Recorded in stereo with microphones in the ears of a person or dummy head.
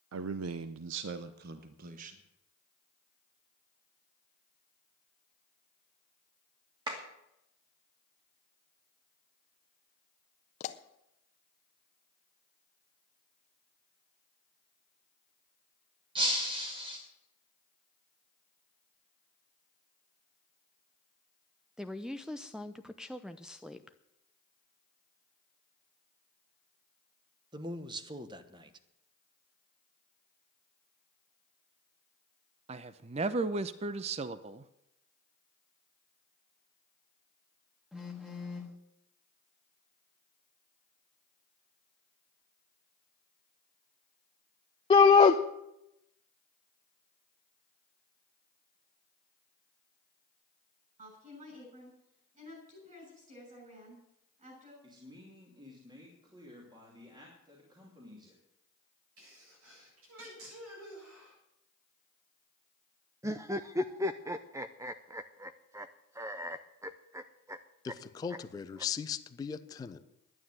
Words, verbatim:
I remained in silent contemplation. They were usually sung to put children to sleep. The moon was full that night. I have never whispered a syllable. Off came my apron, and up two pairs of stairs I ran. After its meaning is made clear by the act that accompanies it. If the cultivator ceased to be a tenant,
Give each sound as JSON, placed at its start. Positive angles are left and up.
{"t": 0.1, "sound": "a man speaking", "side_deg": -60, "distance_m": 0.5}
{"t": 6.9, "sound": "a clap", "side_deg": -15, "distance_m": 2.0}
{"t": 10.6, "sound": "a pop", "side_deg": 30, "distance_m": 0.9}
{"t": 16.1, "sound": "breaking glass", "side_deg": -35, "distance_m": 3.0}
{"t": 21.8, "sound": "a woman speaking", "side_deg": 5, "distance_m": 0.7}
{"t": 27.5, "sound": "a man speaking", "side_deg": -35, "distance_m": 1.1}
{"t": 32.7, "sound": "a man speaking", "side_deg": -45, "distance_m": 0.6}
{"t": 37.9, "sound": "a phone buzzing", "side_deg": 5, "distance_m": 1.3}
{"t": 44.9, "sound": "a shout", "side_deg": 20, "distance_m": 0.6}
{"t": 51.0, "sound": "a woman speaking", "side_deg": -35, "distance_m": 7.0}
{"t": 54.8, "sound": "a man speaking", "side_deg": -30, "distance_m": 2.5}
{"t": 59.2, "sound": "a sneeze", "side_deg": -85, "distance_m": 8.0}
{"t": 63.2, "sound": "laughter", "side_deg": -5, "distance_m": 0.5}
{"t": 67.8, "sound": "a man speaking", "side_deg": 10, "distance_m": 0.8}